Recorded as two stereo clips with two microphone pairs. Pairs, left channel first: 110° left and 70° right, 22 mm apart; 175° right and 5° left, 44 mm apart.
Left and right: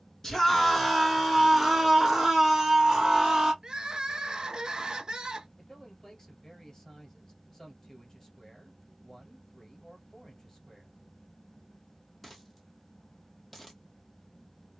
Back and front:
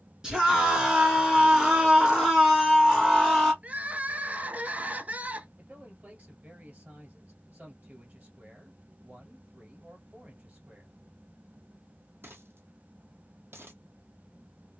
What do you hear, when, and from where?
0.2 s a scream: 55° left, 1.8 m; by 3.5 s 75° right, 1.9 m
3.6 s crying: 35° right, 0.6 m
5.6 s a man speaking: 45° left, 1.9 m
12.2 s a dropped coin: 25° left, 1.0 m